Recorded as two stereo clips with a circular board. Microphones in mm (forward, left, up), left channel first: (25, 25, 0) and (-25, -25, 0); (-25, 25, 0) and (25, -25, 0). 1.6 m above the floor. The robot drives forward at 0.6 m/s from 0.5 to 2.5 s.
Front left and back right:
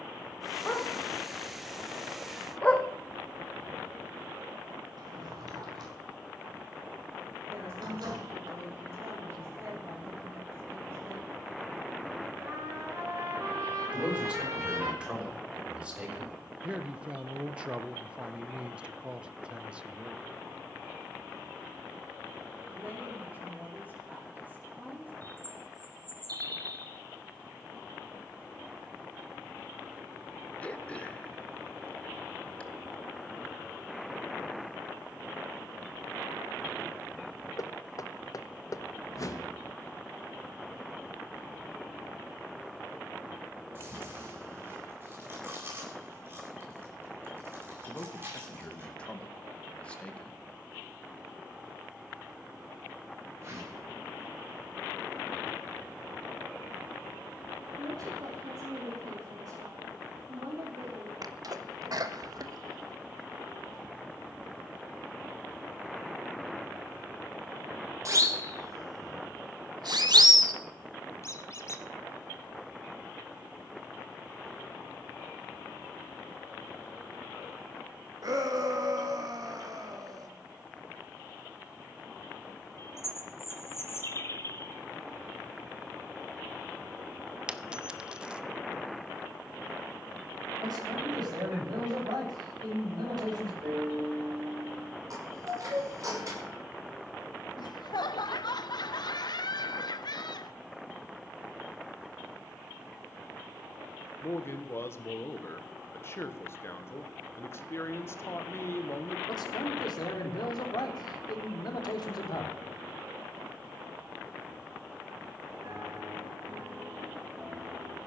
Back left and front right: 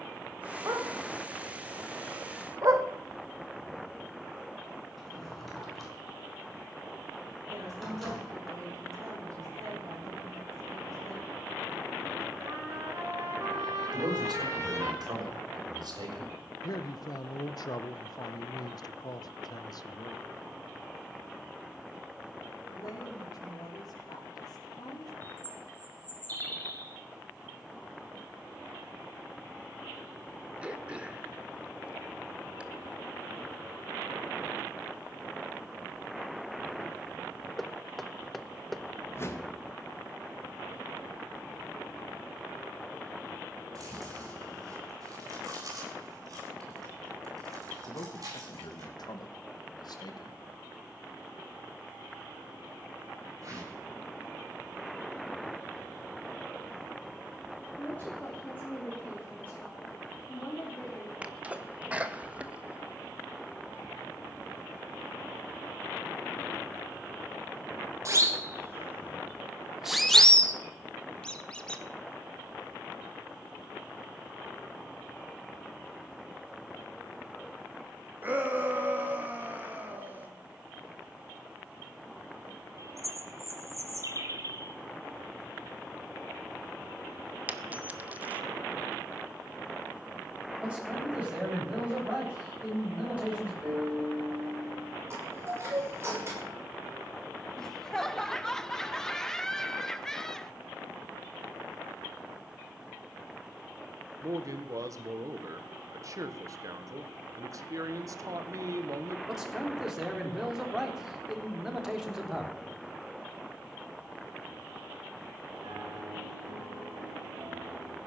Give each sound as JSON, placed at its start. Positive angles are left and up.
{"t": 0.7, "sound": "a dog barking", "azimuth_deg": -15, "distance_m": 3.0}
{"t": 5.0, "sound": "a drawer", "azimuth_deg": -135, "distance_m": 5.5}
{"t": 7.5, "sound": "a woman speaking", "azimuth_deg": -85, "distance_m": 9.0}
{"t": 12.4, "sound": "a trumpet", "azimuth_deg": -90, "distance_m": 5.0}
{"t": 13.9, "sound": "a man speaking", "azimuth_deg": -60, "distance_m": 6.0}
{"t": 16.6, "sound": "a man speaking", "azimuth_deg": 150, "distance_m": 1.1}
{"t": 22.7, "sound": "a woman speaking", "azimuth_deg": 160, "distance_m": 4.5}
{"t": 25.2, "sound": "a bird", "azimuth_deg": -160, "distance_m": 4.5}
{"t": 30.6, "sound": "throat clearing", "azimuth_deg": 0, "distance_m": 1.3}
{"t": 37.6, "sound": "knocking", "azimuth_deg": 45, "distance_m": 1.0}
{"t": 39.1, "sound": "a whoosh", "azimuth_deg": 80, "distance_m": 2.5}
{"t": 43.8, "sound": "chewing", "azimuth_deg": -80, "distance_m": 9.5}
{"t": 47.9, "sound": "a man speaking", "azimuth_deg": 120, "distance_m": 2.5}
{"t": 53.4, "sound": "a whoosh", "azimuth_deg": -90, "distance_m": 9.5}
{"t": 57.8, "sound": "a woman speaking", "azimuth_deg": -155, "distance_m": 3.5}
{"t": 61.2, "sound": "a sneeze", "azimuth_deg": -115, "distance_m": 1.6}
{"t": 68.0, "sound": "a siren", "azimuth_deg": -90, "distance_m": 3.5}
{"t": 71.2, "sound": "a squeak", "azimuth_deg": 65, "distance_m": 1.5}
{"t": 78.2, "sound": "a shout", "azimuth_deg": -110, "distance_m": 3.5}
{"t": 82.8, "sound": "a bird", "azimuth_deg": -5, "distance_m": 2.0}
{"t": 87.5, "sound": "a dropped coin", "azimuth_deg": -80, "distance_m": 1.0}
{"t": 90.6, "sound": "a man speaking", "azimuth_deg": -120, "distance_m": 10.0}
{"t": 93.6, "sound": "a piano", "azimuth_deg": -115, "distance_m": 9.0}
{"t": 95.1, "sound": "a chime", "azimuth_deg": -100, "distance_m": 6.5}
{"t": 97.6, "sound": "laughter", "azimuth_deg": 50, "distance_m": 0.9}
{"t": 104.2, "sound": "a man speaking", "azimuth_deg": -10, "distance_m": 1.6}
{"t": 109.3, "sound": "a man speaking", "azimuth_deg": 35, "distance_m": 3.5}
{"t": 115.6, "sound": "a piano", "azimuth_deg": -85, "distance_m": 7.0}